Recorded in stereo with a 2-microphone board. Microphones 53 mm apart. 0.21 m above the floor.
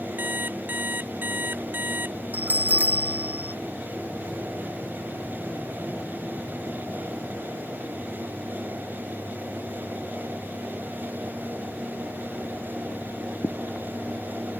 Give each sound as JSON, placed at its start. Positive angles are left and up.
{"t": 0.2, "sound": "an alarm clock", "side_deg": -35}
{"t": 2.3, "sound": "a bell", "side_deg": -35}
{"t": 13.4, "sound": "footsteps", "side_deg": 25}